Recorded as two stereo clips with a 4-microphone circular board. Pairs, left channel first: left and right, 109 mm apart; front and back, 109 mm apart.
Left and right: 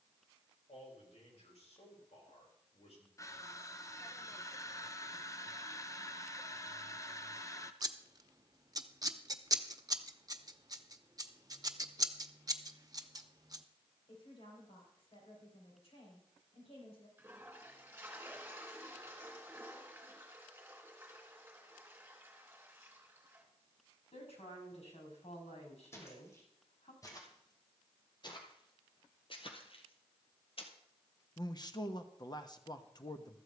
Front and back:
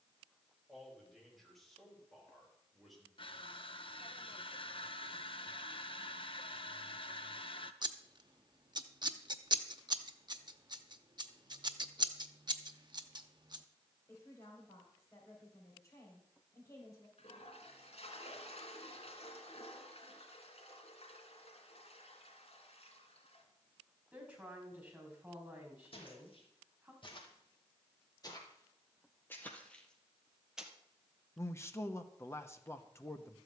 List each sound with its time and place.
0.7 s a man speaking: 90° left, 3.5 m
3.2 s crushing: 30° left, 0.7 m
7.8 s scissors: 140° right, 0.7 m
14.1 s a woman speaking: 60° left, 3.5 m
17.2 s a toilet flushing: 20° right, 2.5 m
24.1 s a woman speaking: 100° left, 4.5 m
25.9 s footsteps: 25° left, 2.5 m; by 30.7 s 100° left, 1.5 m
31.4 s a man speaking: 60° left, 1.0 m